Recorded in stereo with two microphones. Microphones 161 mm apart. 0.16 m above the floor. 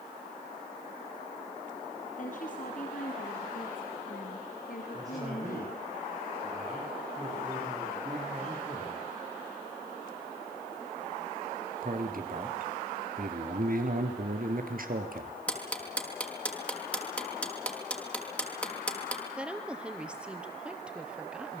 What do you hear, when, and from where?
2.2 s a woman speaking: 55° left (ahead or behind), 5 m; by 5.8 s 60° left (ahead or behind), 2.5 m
4.9 s a man speaking: 25° right (ahead or behind), 8.5 m
11.8 s a man speaking: 60° right (ahead or behind), 3.5 m
15.5 s ticking: 10° left (ahead or behind), 4 m
19.4 s a woman speaking: 5° right (ahead or behind), 3 m